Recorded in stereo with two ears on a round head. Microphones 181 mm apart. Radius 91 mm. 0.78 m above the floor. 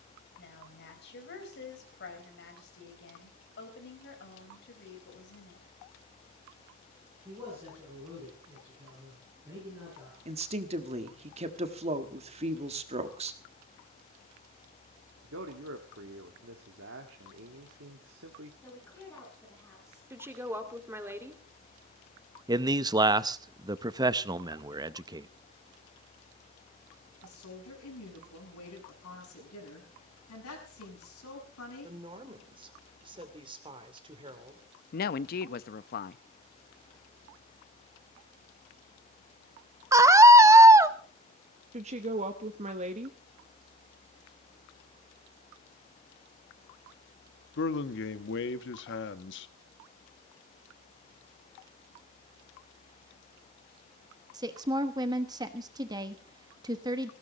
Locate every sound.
0.4 s a woman speaking: 55° left (ahead or behind), 4.5 m
7.2 s a man speaking: 15° right (ahead or behind), 9.5 m
10.2 s a woman speaking: 30° right (ahead or behind), 1.5 m
15.2 s a man speaking: 70° right (ahead or behind), 1.5 m
18.6 s a woman speaking: 15° left (ahead or behind), 9.5 m
20.1 s a woman speaking: 10° right (ahead or behind), 2.5 m
22.5 s a man speaking: 20° right (ahead or behind), 0.6 m
27.2 s a woman speaking: 85° left, 8.5 m
31.8 s a woman speaking: 25° right (ahead or behind), 2.5 m
34.9 s a woman speaking: 50° left (ahead or behind), 0.6 m
39.9 s a scream: 15° right (ahead or behind), 0.8 m
41.7 s a woman speaking: 35° right (ahead or behind), 0.9 m
47.6 s a man speaking: 60° left (ahead or behind), 1.1 m
54.3 s a woman speaking: 20° right (ahead or behind), 1.0 m